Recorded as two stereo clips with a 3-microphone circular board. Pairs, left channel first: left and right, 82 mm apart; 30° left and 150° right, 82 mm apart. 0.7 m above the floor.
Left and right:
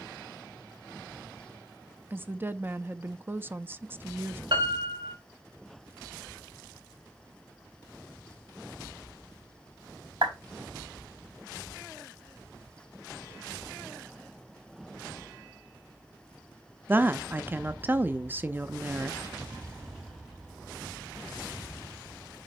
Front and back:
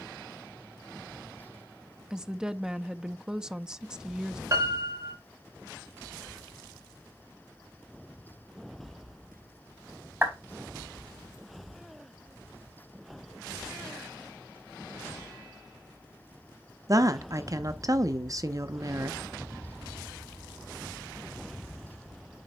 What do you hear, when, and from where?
2.1 s a woman speaking: 80° right, 0.6 m
4.5 s a piano: 105° right, 4.5 m
10.2 s a clap: 90° right, 3.5 m
16.9 s a woman speaking: 145° right, 0.8 m